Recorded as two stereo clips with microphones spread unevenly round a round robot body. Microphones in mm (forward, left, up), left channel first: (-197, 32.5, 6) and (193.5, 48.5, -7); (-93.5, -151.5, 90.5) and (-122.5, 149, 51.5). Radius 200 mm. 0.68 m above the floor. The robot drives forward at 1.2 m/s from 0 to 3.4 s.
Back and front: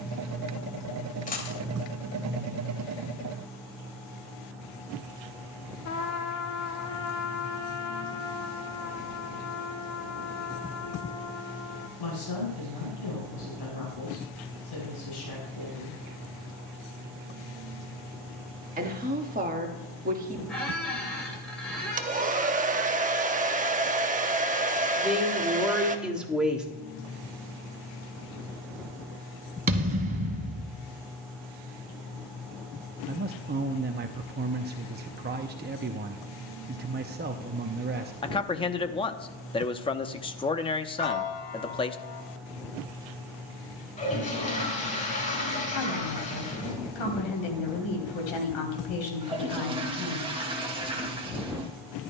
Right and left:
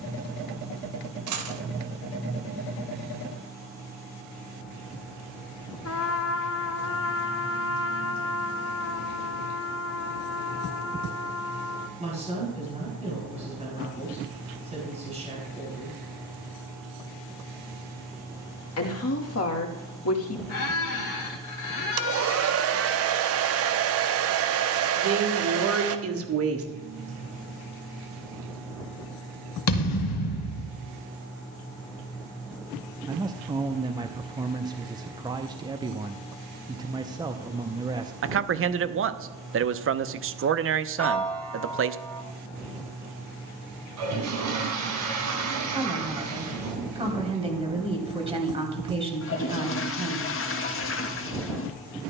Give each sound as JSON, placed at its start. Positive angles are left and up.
{"t": 1.3, "sound": "a dropped coin", "azimuth_deg": 110, "distance_m": 1.8}
{"t": 5.8, "sound": "a trumpet", "azimuth_deg": -130, "distance_m": 0.9}
{"t": 12.0, "sound": "a woman speaking", "azimuth_deg": 165, "distance_m": 6.5}
{"t": 18.8, "sound": "a woman speaking", "azimuth_deg": -60, "distance_m": 1.2}
{"t": 20.5, "sound": "a squeak", "azimuth_deg": -90, "distance_m": 2.0}
{"t": 22.0, "sound": "a hair dryer", "azimuth_deg": 70, "distance_m": 0.7}
{"t": 25.0, "sound": "a woman speaking", "azimuth_deg": 90, "distance_m": 1.6}
{"t": 29.7, "sound": "a thud", "azimuth_deg": -70, "distance_m": 1.5}
{"t": 33.1, "sound": "a man speaking", "azimuth_deg": 40, "distance_m": 0.5}
{"t": 38.2, "sound": "a man speaking", "azimuth_deg": 105, "distance_m": 0.7}
{"t": 41.0, "sound": "a piano", "azimuth_deg": -175, "distance_m": 1.4}
{"t": 44.0, "sound": "a toilet flushing", "azimuth_deg": 115, "distance_m": 4.0}
{"t": 45.7, "sound": "a woman speaking", "azimuth_deg": 165, "distance_m": 3.5}
{"t": 49.2, "sound": "a toilet flushing", "azimuth_deg": -65, "distance_m": 1.0}